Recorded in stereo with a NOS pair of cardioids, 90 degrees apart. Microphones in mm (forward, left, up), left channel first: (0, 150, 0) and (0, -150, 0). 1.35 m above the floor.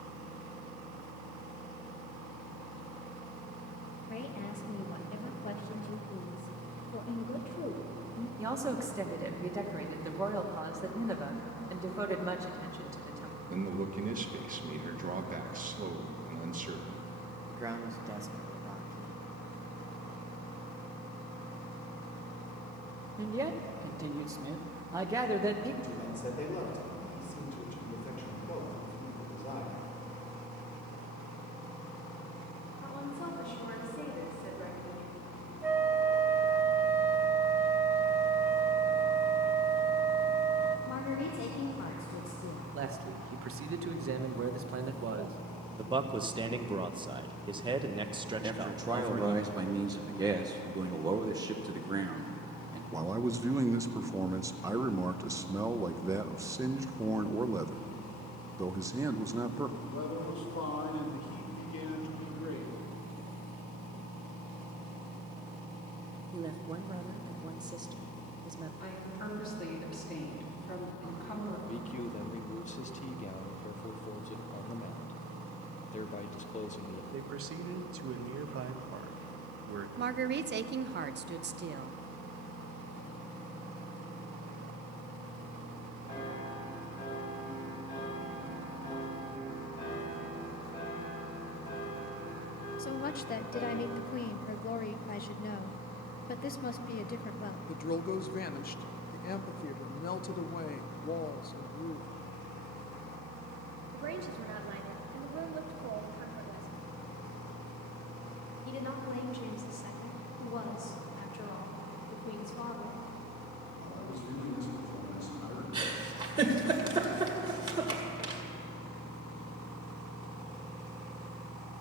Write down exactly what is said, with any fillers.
Pray ask me whatever questions you please, for in good truth. He also extended and redecorated the royal palace at Nineveh and devoted much attention to the temple. Then the look in his face made her draw back slow and uncertain. The ground was desert and rocky. And yet, continued Smith, I gather that two men said they loved him. He seemed to achieve affection both with equal desire. How unselfish you are to say this, said Regulus. Marguerite taking part stood still. Lastly, he proceeded to examine where this planet was. The buck was standing broadside, his head and neck stretched out. After a trial rise by means of the gas, we're going to lower the ship to the ground. While I was viewing this performance, I remarked a smell like that of singed horn or leather, though his hand was not burnt. The weather was fine and the heat began to be great. He left one brother and one sister. His mother. I purposely abstained from encumbrance. B Q then removes his tea gown and carefully folds it on the mat, thereby disclosing it. They proceeded to a nearby park where Marguerite's aching heart stood still. So much that did I hate the queen, her glory I should know. But this must be a different well. The Drogos vanished. The amphitheater melted away, walls and roof. The branches were not lighted, and the room looked cold and comfortless. He did not blame James the Second, who was, after all, the queen's father. I was reading this performance and I regret it.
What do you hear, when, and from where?
4.1 s a woman speaking: 30° left, 1.1 m
8.4 s a woman speaking: 10° right, 1.7 m
13.5 s a man speaking: 30° right, 1.4 m
17.5 s a man speaking: 10° right, 1.3 m
23.2 s a man speaking: 10° right, 0.9 m
25.8 s a man speaking: 25° left, 4 m
32.8 s a woman speaking: 35° left, 4 m
35.6 s a flute: 5° right, 0.7 m
40.9 s a woman speaking: 70° left, 1.0 m
42.7 s a man speaking: 50° right, 1.2 m
45.8 s a man speaking: 15° right, 0.9 m
48.4 s a man speaking: 15° right, 0.9 m
52.9 s a man speaking: 10° right, 0.7 m
59.8 s a man speaking: 50° left, 2 m
66.3 s a woman speaking: 15° right, 1.0 m
68.8 s a woman speaking: 30° left, 3.5 m
71.7 s a man speaking: 25° left, 0.9 m
77.1 s a man speaking: 50° right, 1.0 m
80.0 s a woman speaking: 40° right, 0.6 m
86.1 s a piano: 30° left, 5.5 m
92.8 s a woman speaking: 30° left, 0.6 m
97.7 s a woman speaking: 30° left, 0.6 m
103.9 s a woman speaking: 65° right, 0.8 m
108.7 s a woman speaking: 60° left, 2 m
113.8 s a man speaking: 70° left, 4.5 m
115.7 s a giggle: 15° right, 2.0 m